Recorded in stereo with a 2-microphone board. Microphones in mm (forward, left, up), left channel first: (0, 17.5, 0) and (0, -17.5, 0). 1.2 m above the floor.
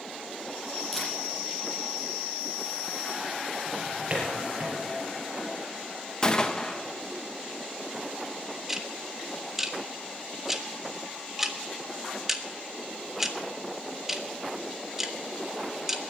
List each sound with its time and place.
0.9 s a camera shutter: 10° left (ahead or behind), 7.5 m
3.7 s a drawer: 25° right (ahead or behind), 6 m
6.2 s a gunshot: 25° left (ahead or behind), 1.0 m
8.7 s ticking: 10° right (ahead or behind), 1.2 m